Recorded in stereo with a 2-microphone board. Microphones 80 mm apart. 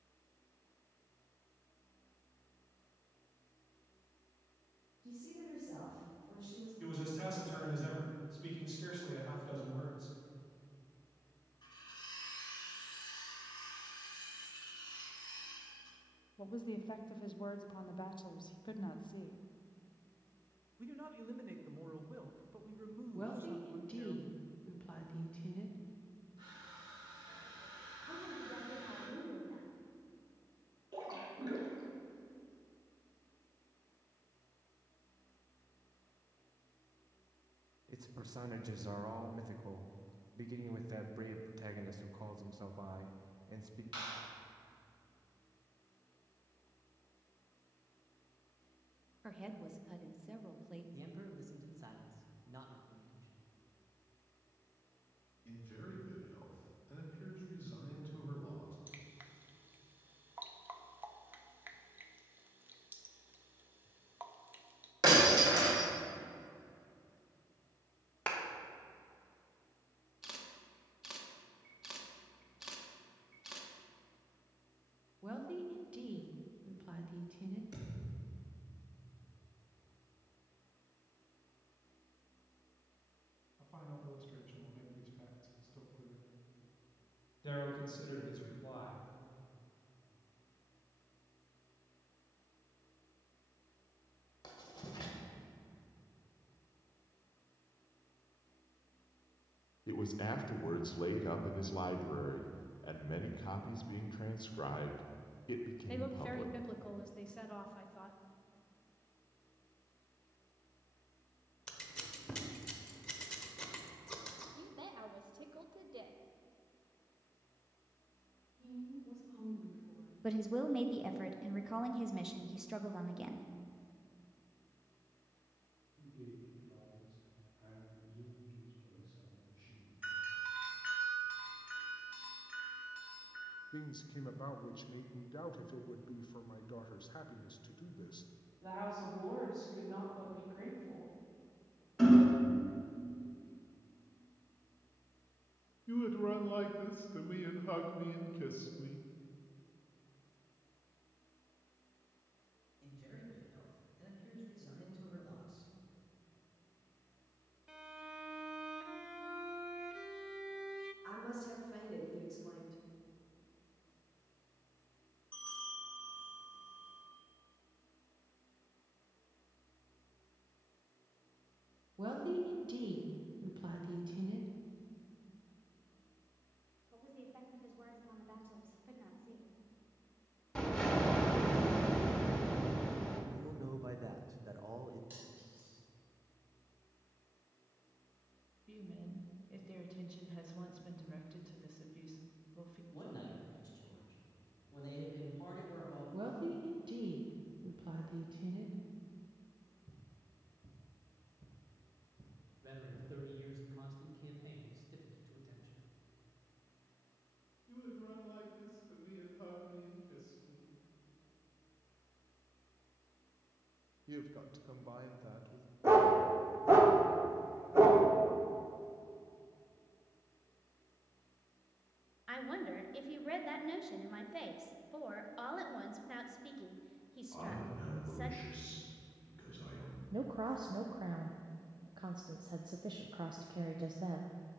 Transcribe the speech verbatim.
He was as taciturn as ever, speaking scarcely a half-dozen words. What was the effect of his words upon the bachelors he could not see. We do not eliminate the moral will, but we remove Wealthy some indeed, replied the intendant. I want to go get my windows out. Its personages are all mythical, beginning with that brave protagonist who calls himself I, and speaks. Her head was cut in several places. The Emperor listened in silence, not with compunction. In very good health, and appears resigned to her lot. Wealthy indeed, replied the intendant. A final illustration will make these facts still clearer. Darrow considered his reply. It was afterwards laid up in his library, and many copies being transcribed, it became They looked public. Very biblical as they set off, I thought. You bet I was tickled to death. King was hungry for it. But his will made the effort, and recalling his mission, he struggled on again. You gave me flowers, and presumed it was for a celebration. Things came about which made me doubt if it would be for my daughter's happiness to do this. The House of Lords could not but be grateful. You would run like this to me and hug me and kiss me. In very good health, and appears resigned to her loss. I must have fainted, he exclaimed. Wealthy indeed, replied the intendant. What was the effect of his words upon the bachelors he could not see. You will know by that that all is peace. Few men, if their attention has once been directed to this abuse, will feel. One night, Prince George, when they had been hard at work all. Wealthy indeed, replied the intendant. Veteran of thirty years of constant campaign, stiffened to attention. You would run like this to me and hug me and kiss me. You've got to combine that with... I wonder if he read that notion in my face, for, all at once, without speaking, he struck. I am malicious, because I am... No cross, no crown. Constance had sufficient cross to carry just then.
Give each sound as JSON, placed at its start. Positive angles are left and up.
{"t": 5.0, "sound": "a woman speaking", "side_deg": -75, "distance_m": 2.5}
{"t": 6.8, "sound": "a man speaking", "side_deg": -5, "distance_m": 3.5}
{"t": 11.6, "sound": "cutlery clinking", "side_deg": 60, "distance_m": 1.4}
{"t": 16.4, "sound": "a woman speaking", "side_deg": 75, "distance_m": 0.5}
{"t": 20.8, "sound": "a man speaking", "side_deg": -25, "distance_m": 0.7}
{"t": 23.1, "sound": "a woman speaking", "side_deg": 15, "distance_m": 1.1}
{"t": 26.4, "sound": "crushing", "side_deg": -75, "distance_m": 3.5}
{"t": 28.1, "sound": "a woman speaking", "side_deg": -65, "distance_m": 3.0}
{"t": 30.9, "sound": "a splash", "side_deg": -60, "distance_m": 1.5}
{"t": 37.9, "sound": "a man speaking", "side_deg": -55, "distance_m": 0.6}
{"t": 43.9, "sound": "a clap", "side_deg": -90, "distance_m": 3.0}
{"t": 49.2, "sound": "a woman speaking", "side_deg": -10, "distance_m": 0.7}
{"t": 50.9, "sound": "a man speaking", "side_deg": -45, "distance_m": 1.0}
{"t": 55.5, "sound": "a man speaking", "side_deg": 25, "distance_m": 2.0}
{"t": 58.9, "sound": "dripping", "side_deg": -25, "distance_m": 0.6}
{"t": 65.0, "sound": "breaking glass", "side_deg": -60, "distance_m": 2.5}
{"t": 68.3, "sound": "a clap", "side_deg": 15, "distance_m": 1.3}
{"t": 70.2, "sound": "a camera shutter", "side_deg": -5, "distance_m": 1.1}
{"t": 75.2, "sound": "a woman speaking", "side_deg": -15, "distance_m": 1.0}
{"t": 77.7, "sound": "a thud", "side_deg": -60, "distance_m": 3.0}
{"t": 83.6, "sound": "a man speaking", "side_deg": 0, "distance_m": 1.4}
{"t": 87.4, "sound": "a man speaking", "side_deg": 65, "distance_m": 1.3}
{"t": 94.4, "sound": "writing", "side_deg": 60, "distance_m": 1.6}
{"t": 99.9, "sound": "a man speaking", "side_deg": 70, "distance_m": 0.7}
{"t": 105.9, "sound": "a woman speaking", "side_deg": 10, "distance_m": 0.8}
{"t": 111.7, "sound": "scissors", "side_deg": 10, "distance_m": 1.0}
{"t": 114.5, "sound": "a woman speaking", "side_deg": -70, "distance_m": 0.7}
{"t": 118.6, "sound": "a woman speaking", "side_deg": -40, "distance_m": 2.5}
{"t": 120.2, "sound": "a woman speaking", "side_deg": -5, "distance_m": 0.5}
{"t": 126.0, "sound": "a man speaking", "side_deg": -55, "distance_m": 3.0}
{"t": 130.0, "sound": "a doorbell", "side_deg": -20, "distance_m": 1.5}
{"t": 133.7, "sound": "a man speaking", "side_deg": 70, "distance_m": 0.5}
{"t": 138.6, "sound": "a woman speaking", "side_deg": -50, "distance_m": 3.5}
{"t": 142.0, "sound": "hammering", "side_deg": 5, "distance_m": 1.1}
{"t": 145.9, "sound": "a man speaking", "side_deg": 25, "distance_m": 0.9}
{"t": 152.8, "sound": "a man speaking", "side_deg": -5, "distance_m": 2.5}
{"t": 157.7, "sound": "a violin", "side_deg": -10, "distance_m": 0.5}
{"t": 161.0, "sound": "a woman speaking", "side_deg": 5, "distance_m": 3.0}
{"t": 165.3, "sound": "a bell", "side_deg": 15, "distance_m": 2.0}
{"t": 172.0, "sound": "a woman speaking", "side_deg": -75, "distance_m": 1.0}
{"t": 176.9, "sound": "a woman speaking", "side_deg": -25, "distance_m": 1.5}
{"t": 180.6, "sound": "an explosion", "side_deg": 10, "distance_m": 1.1}
{"t": 183.3, "sound": "a man speaking", "side_deg": -45, "distance_m": 0.7}
{"t": 185.1, "sound": "cutlery clinking", "side_deg": -25, "distance_m": 2.0}
{"t": 188.7, "sound": "a woman speaking", "side_deg": -15, "distance_m": 1.5}
{"t": 192.9, "sound": "a man speaking", "side_deg": 50, "distance_m": 2.5}
{"t": 196.1, "sound": "a woman speaking", "side_deg": -75, "distance_m": 0.7}
{"t": 199.9, "sound": "footsteps", "side_deg": -25, "distance_m": 2.5}
{"t": 202.6, "sound": "a man speaking", "side_deg": -45, "distance_m": 1.7}
{"t": 207.7, "sound": "a man speaking", "side_deg": 45, "distance_m": 2.5}
{"t": 214.1, "sound": "a woman speaking", "side_deg": -55, "distance_m": 0.6}
{"t": 215.8, "sound": "a dog barking", "side_deg": -30, "distance_m": 1.2}
{"t": 222.3, "sound": "a woman speaking", "side_deg": -5, "distance_m": 0.9}
{"t": 227.3, "sound": "a man speaking", "side_deg": 20, "distance_m": 3.0}
{"t": 230.1, "sound": "a woman speaking", "side_deg": -65, "distance_m": 0.5}